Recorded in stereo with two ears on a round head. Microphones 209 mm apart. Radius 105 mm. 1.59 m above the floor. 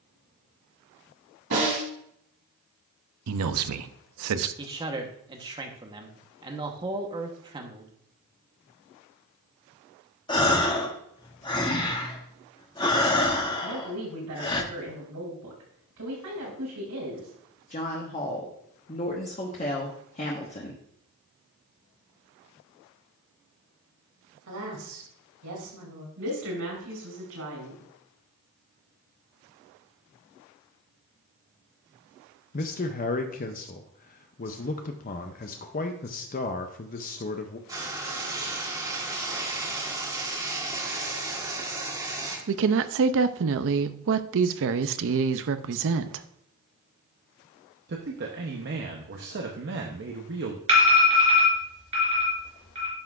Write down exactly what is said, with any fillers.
He knows me, says. He shuddered and shrank from them, and the whole earth trembled. I don't believe we'd better put her in her roll book. Can we find out who she is? John Hall, Norton's Hotel, Hamilton. Alas, yes, my lord. Mister Matthews was a giant. Mister Harry Kinsell was looked upon as quite a star for this sort of work. We cannot say definitely what these various deities represent. To think that any man or set of men made real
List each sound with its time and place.
1.5 s a snare drum: 50° right (ahead or behind), 3 m
3.3 s a man speaking: 65° right (ahead or behind), 0.6 m
4.6 s a man speaking: 20° right (ahead or behind), 1.0 m
10.3 s a gasp: 20° left (ahead or behind), 1.0 m
13.6 s a woman speaking: 85° right, 5 m
17.7 s a woman speaking: 30° left (ahead or behind), 1.1 m
24.5 s a woman speaking: 80° right, 3 m
26.2 s a woman speaking: 75° right (ahead or behind), 4 m
32.5 s a man speaking: 35° left (ahead or behind), 0.5 m
37.7 s frying: 15° right (ahead or behind), 1.5 m
42.5 s a woman speaking: 55° right (ahead or behind), 0.5 m
47.9 s a man speaking: 45° right (ahead or behind), 0.8 m
50.7 s an alarm: 30° right (ahead or behind), 4 m